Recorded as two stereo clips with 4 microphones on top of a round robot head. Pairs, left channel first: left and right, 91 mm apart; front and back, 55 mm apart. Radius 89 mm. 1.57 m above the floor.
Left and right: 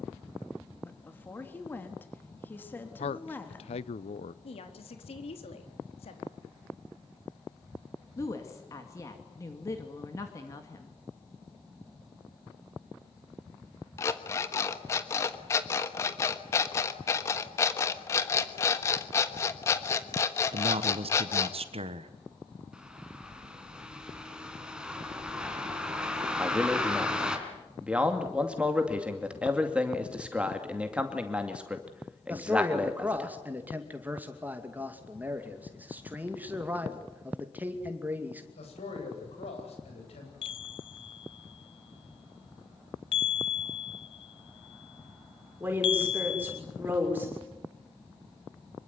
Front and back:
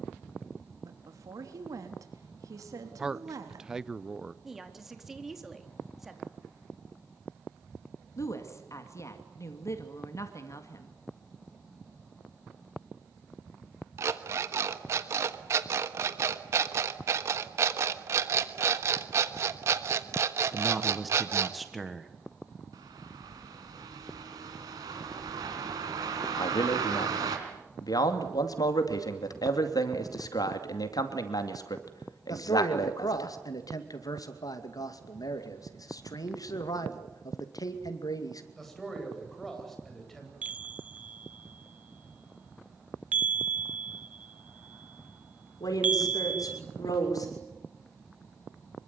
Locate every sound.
0.8 s a woman speaking: 160° left, 3 m
3.0 s a man speaking: 100° left, 0.8 m
4.4 s a woman speaking: 95° left, 3.5 m
8.2 s a woman speaking: 30° left, 2.5 m
14.0 s an alarm clock: 150° left, 1.2 m
20.5 s a man speaking: 95° right, 1.6 m
22.7 s a bird: 170° right, 3.5 m
26.4 s a man speaking: 10° right, 2.5 m
32.3 s a man speaking: 15° right, 2.5 m
38.6 s a man speaking: 85° left, 9.5 m
40.4 s a chime: 115° left, 0.6 m
45.6 s a woman speaking: 15° right, 6.5 m